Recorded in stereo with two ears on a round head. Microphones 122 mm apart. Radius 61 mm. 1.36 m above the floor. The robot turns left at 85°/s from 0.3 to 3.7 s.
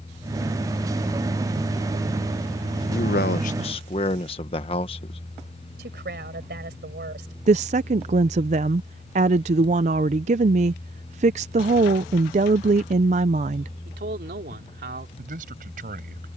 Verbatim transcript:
You relish the squareness of the houses. Too crowded, that is the worst. This second glimpse of them, added to the one already given me, fixed the whole indelibly in my mind. He told no one how the district attorney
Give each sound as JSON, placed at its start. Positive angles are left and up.
{"t": 2.9, "sound": "a man speaking", "azimuth_deg": 110}
{"t": 5.8, "sound": "a woman speaking", "side_deg": -85}
{"t": 7.5, "sound": "a woman speaking", "side_deg": -50}
{"t": 13.8, "sound": "a man speaking", "side_deg": -80}
{"t": 15.2, "sound": "a man speaking", "side_deg": -70}